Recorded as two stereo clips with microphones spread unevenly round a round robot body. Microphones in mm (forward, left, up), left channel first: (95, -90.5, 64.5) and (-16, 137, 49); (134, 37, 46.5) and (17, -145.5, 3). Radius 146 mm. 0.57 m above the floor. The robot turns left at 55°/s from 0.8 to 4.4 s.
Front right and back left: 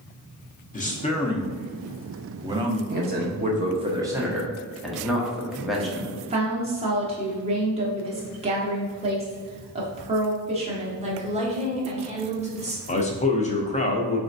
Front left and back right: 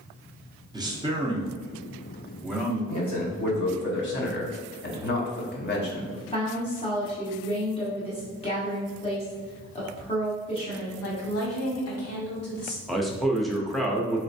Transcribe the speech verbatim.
Despairingly, when I'm... Hanson would vote for their senator, and not for the convention. Found solitude reigned over this gathering place of pearl fishermen, like lighting a candle to the sun. I suppose your crowd would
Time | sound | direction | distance
0.7 | a man speaking | 100° right | 0.7 m
2.9 | a man speaking | 115° left | 1.1 m
6.1 | a woman speaking | 115° left | 0.8 m
11.0 | a woman speaking | 55° left | 1.6 m
12.9 | a man speaking | 65° right | 0.7 m